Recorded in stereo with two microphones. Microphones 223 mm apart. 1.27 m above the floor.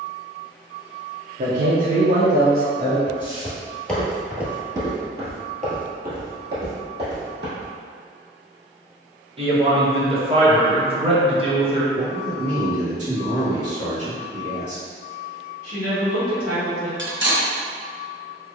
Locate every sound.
1.4 s a man speaking: 40° right (ahead or behind), 0.6 m; by 3.0 s 60° right (ahead or behind), 1.5 m
3.1 s footsteps: 25° left (ahead or behind), 1.3 m; by 7.7 s 60° right (ahead or behind), 2.5 m
9.4 s a man speaking: 25° right (ahead or behind), 0.9 m
11.9 s a man speaking: 85° right, 1.6 m
15.6 s a woman speaking: 85° right, 1.7 m
17.0 s cutlery clinking: 60° right (ahead or behind), 0.6 m